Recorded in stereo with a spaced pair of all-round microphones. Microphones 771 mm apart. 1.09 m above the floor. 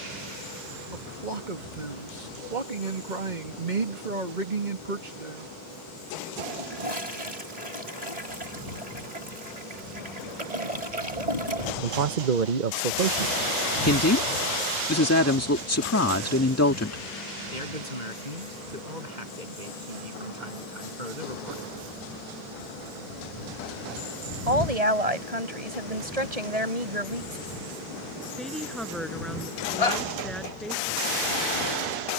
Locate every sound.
0.9 s a man speaking: 75° right (ahead or behind)
6.4 s a toilet flushing: 55° right (ahead or behind)
11.8 s a man speaking: 80° right
13.8 s a woman speaking: 20° left (ahead or behind)
17.5 s a man speaking: 70° right (ahead or behind)
24.5 s a woman speaking: 50° right (ahead or behind)
28.4 s a woman speaking: centre (ahead or behind)
29.8 s a shout: 55° left (ahead or behind)